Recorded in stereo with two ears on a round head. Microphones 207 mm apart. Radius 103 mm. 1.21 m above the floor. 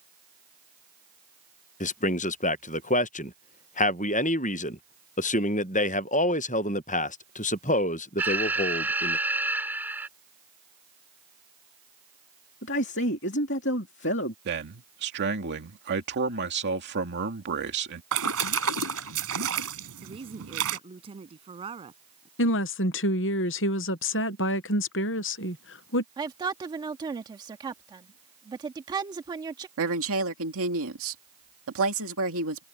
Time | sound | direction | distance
1.8 | a man speaking | 30° left (ahead or behind) | ?
8.2 | an alarm | 10° right (ahead or behind) | ?
12.6 | a man speaking | 55° left (ahead or behind) | ?
14.4 | a man speaking | 50° right (ahead or behind) | ?
18.1 | a splash | 65° right (ahead or behind) | ?
20.0 | a woman speaking | 25° right (ahead or behind) | ?
22.4 | a woman speaking | 55° left (ahead or behind) | ?
26.2 | a woman speaking | 20° right (ahead or behind) | ?
29.8 | a woman speaking | 60° right (ahead or behind) | ?